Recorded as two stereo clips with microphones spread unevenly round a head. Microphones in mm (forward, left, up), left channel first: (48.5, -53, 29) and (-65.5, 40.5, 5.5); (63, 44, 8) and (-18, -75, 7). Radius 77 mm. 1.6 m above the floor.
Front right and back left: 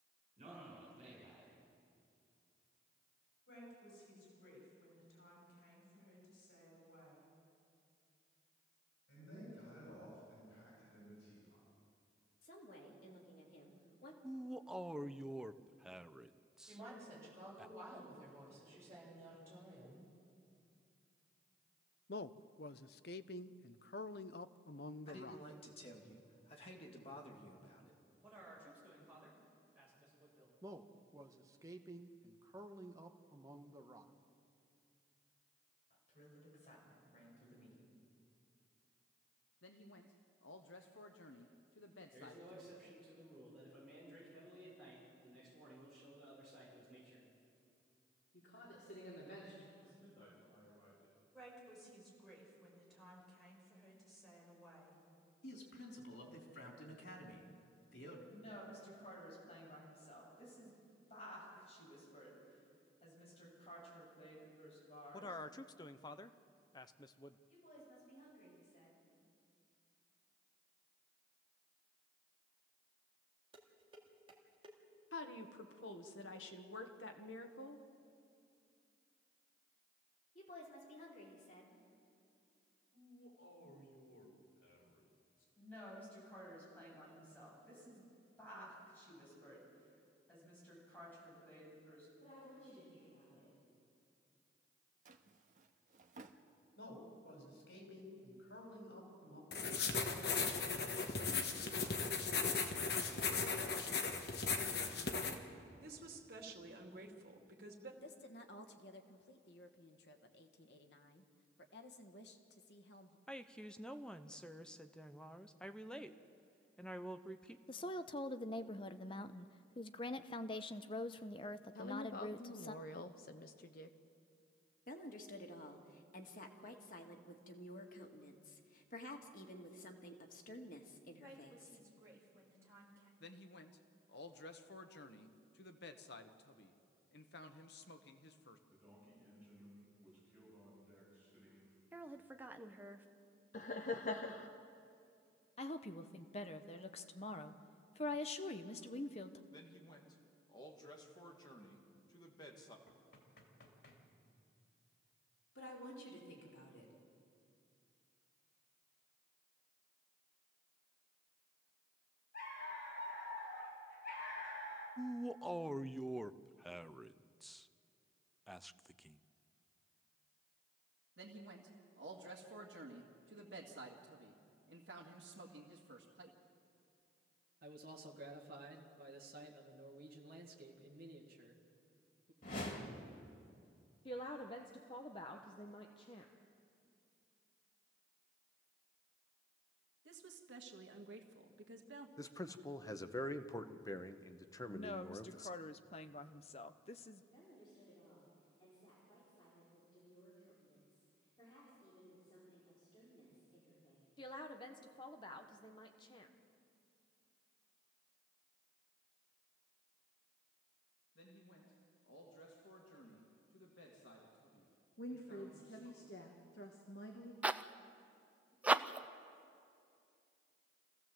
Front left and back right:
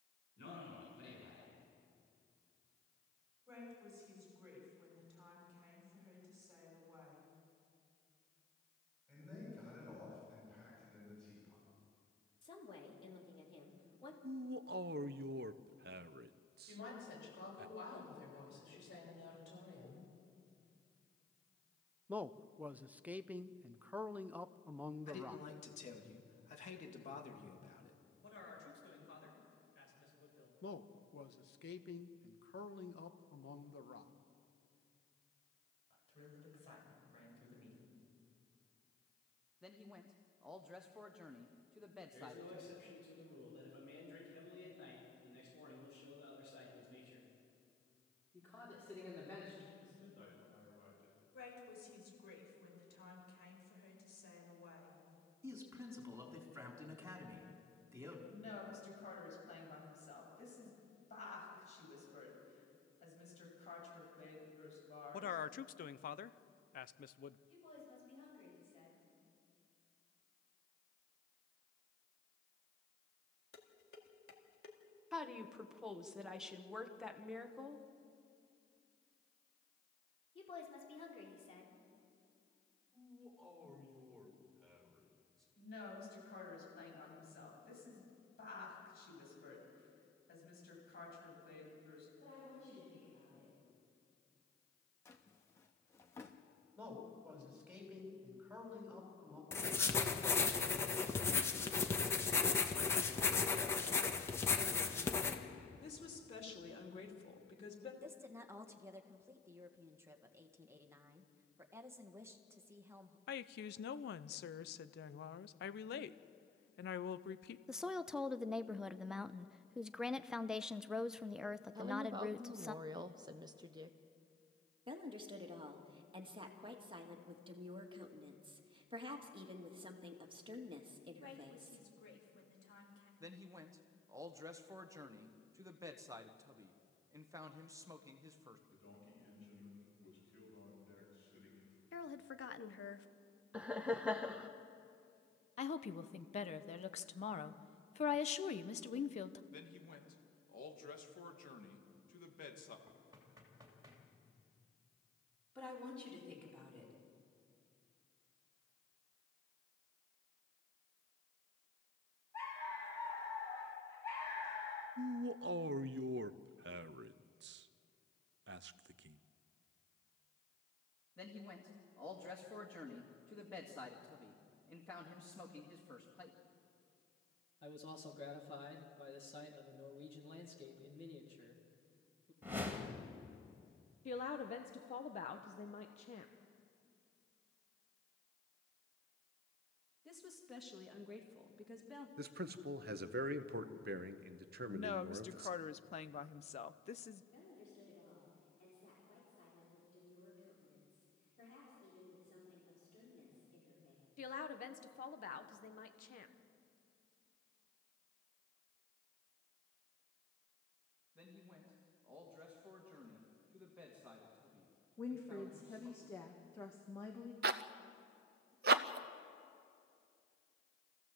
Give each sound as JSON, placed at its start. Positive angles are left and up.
{"t": 0.4, "sound": "a man speaking", "azimuth_deg": 85, "distance_m": 5.5}
{"t": 3.5, "sound": "a woman speaking", "azimuth_deg": -40, "distance_m": 6.0}
{"t": 9.1, "sound": "a man speaking", "azimuth_deg": -30, "distance_m": 8.5}
{"t": 12.4, "sound": "a woman speaking", "azimuth_deg": 0, "distance_m": 3.5}
{"t": 14.2, "sound": "a man speaking", "azimuth_deg": -130, "distance_m": 0.6}
{"t": 16.7, "sound": "a woman speaking", "azimuth_deg": 65, "distance_m": 8.0}
{"t": 22.1, "sound": "a man speaking", "azimuth_deg": -45, "distance_m": 0.6}
{"t": 25.1, "sound": "a man speaking", "azimuth_deg": 15, "distance_m": 2.5}
{"t": 28.2, "sound": "a man speaking", "azimuth_deg": 60, "distance_m": 8.0}
{"t": 30.6, "sound": "a man speaking", "azimuth_deg": 65, "distance_m": 1.1}
{"t": 35.9, "sound": "a man speaking", "azimuth_deg": 5, "distance_m": 7.0}
{"t": 39.6, "sound": "a man speaking", "azimuth_deg": -40, "distance_m": 1.0}
{"t": 42.1, "sound": "a man speaking", "azimuth_deg": 50, "distance_m": 5.5}
{"t": 48.3, "sound": "a man speaking", "azimuth_deg": -20, "distance_m": 4.0}
{"t": 49.7, "sound": "a man speaking", "azimuth_deg": 20, "distance_m": 4.0}
{"t": 51.3, "sound": "a woman speaking", "azimuth_deg": 50, "distance_m": 6.0}
{"t": 55.4, "sound": "a man speaking", "azimuth_deg": -50, "distance_m": 4.0}
{"t": 58.3, "sound": "a woman speaking", "azimuth_deg": 15, "distance_m": 7.5}
{"t": 65.1, "sound": "a man speaking", "azimuth_deg": 25, "distance_m": 0.7}
{"t": 67.5, "sound": "a woman speaking", "azimuth_deg": 5, "distance_m": 9.0}
{"t": 73.5, "sound": "dishes clattering", "azimuth_deg": 80, "distance_m": 1.9}
{"t": 75.1, "sound": "a woman speaking", "azimuth_deg": -40, "distance_m": 1.5}
{"t": 80.3, "sound": "a woman speaking", "azimuth_deg": 5, "distance_m": 4.0}
{"t": 82.9, "sound": "a man speaking", "azimuth_deg": -35, "distance_m": 6.5}
{"t": 85.6, "sound": "a woman speaking", "azimuth_deg": 40, "distance_m": 8.5}
{"t": 92.2, "sound": "a woman speaking", "azimuth_deg": 10, "distance_m": 9.0}
{"t": 95.0, "sound": "a drawer", "azimuth_deg": 120, "distance_m": 1.0}
{"t": 96.8, "sound": "a man speaking", "azimuth_deg": -40, "distance_m": 6.0}
{"t": 99.5, "sound": "writing", "azimuth_deg": -20, "distance_m": 1.5}
{"t": 105.8, "sound": "a woman speaking", "azimuth_deg": 110, "distance_m": 3.0}
{"t": 108.0, "sound": "a woman speaking", "azimuth_deg": -50, "distance_m": 1.6}
{"t": 113.3, "sound": "a woman speaking", "azimuth_deg": 45, "distance_m": 0.6}
{"t": 117.7, "sound": "a woman speaking", "azimuth_deg": -40, "distance_m": 0.6}
{"t": 121.8, "sound": "a woman speaking", "azimuth_deg": -65, "distance_m": 0.8}
{"t": 124.9, "sound": "a woman speaking", "azimuth_deg": -70, "distance_m": 1.8}
{"t": 131.2, "sound": "a woman speaking", "azimuth_deg": 65, "distance_m": 4.0}
{"t": 133.2, "sound": "a man speaking", "azimuth_deg": -55, "distance_m": 1.4}
{"t": 138.7, "sound": "a man speaking", "azimuth_deg": 60, "distance_m": 8.5}
{"t": 141.9, "sound": "a woman speaking", "azimuth_deg": 60, "distance_m": 1.1}
{"t": 143.5, "sound": "laughter", "azimuth_deg": -45, "distance_m": 0.8}
{"t": 145.6, "sound": "a woman speaking", "azimuth_deg": 10, "distance_m": 0.9}
{"t": 149.5, "sound": "a man speaking", "azimuth_deg": 25, "distance_m": 2.0}
{"t": 152.9, "sound": "knocking", "azimuth_deg": -60, "distance_m": 3.0}
{"t": 155.6, "sound": "a woman speaking", "azimuth_deg": -25, "distance_m": 5.0}
{"t": 162.3, "sound": "a dog barking", "azimuth_deg": -15, "distance_m": 5.5}
{"t": 165.0, "sound": "a man speaking", "azimuth_deg": -130, "distance_m": 0.6}
{"t": 171.2, "sound": "a man speaking", "azimuth_deg": 130, "distance_m": 2.0}
{"t": 177.6, "sound": "a man speaking", "azimuth_deg": 115, "distance_m": 2.0}
{"t": 182.4, "sound": "a whoosh", "azimuth_deg": -50, "distance_m": 2.0}
{"t": 184.1, "sound": "a woman speaking", "azimuth_deg": 15, "distance_m": 0.9}
{"t": 190.1, "sound": "a woman speaking", "azimuth_deg": 145, "distance_m": 1.9}
{"t": 192.2, "sound": "a man speaking", "azimuth_deg": -110, "distance_m": 0.9}
{"t": 194.7, "sound": "a woman speaking", "azimuth_deg": 10, "distance_m": 0.7}
{"t": 197.3, "sound": "a woman speaking", "azimuth_deg": 20, "distance_m": 4.5}
{"t": 204.2, "sound": "a woman speaking", "azimuth_deg": 25, "distance_m": 1.4}
{"t": 211.2, "sound": "a man speaking", "azimuth_deg": -45, "distance_m": 2.5}
{"t": 215.0, "sound": "a woman speaking", "azimuth_deg": -15, "distance_m": 1.6}
{"t": 217.4, "sound": "a zipper", "azimuth_deg": -140, "distance_m": 0.5}